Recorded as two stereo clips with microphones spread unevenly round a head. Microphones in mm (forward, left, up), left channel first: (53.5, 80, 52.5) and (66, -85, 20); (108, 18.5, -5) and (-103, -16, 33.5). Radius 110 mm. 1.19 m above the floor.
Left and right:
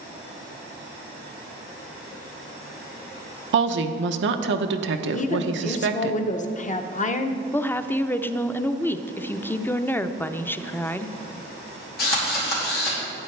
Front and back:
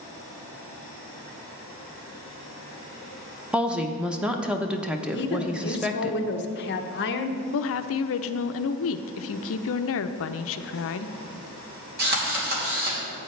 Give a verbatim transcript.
Halsey must not tell the detective Even what he suspected. Even windows had iron. We'll have the original in a week if you keep your nerve, Bunny, she cried.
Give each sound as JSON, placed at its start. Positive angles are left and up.
{"t": 3.5, "sound": "a woman speaking", "azimuth_deg": -85, "distance_m": 0.7}
{"t": 5.1, "sound": "a woman speaking", "azimuth_deg": 45, "distance_m": 0.8}
{"t": 7.5, "sound": "a woman speaking", "azimuth_deg": 10, "distance_m": 0.6}
{"t": 12.0, "sound": "a drill", "azimuth_deg": 140, "distance_m": 3.0}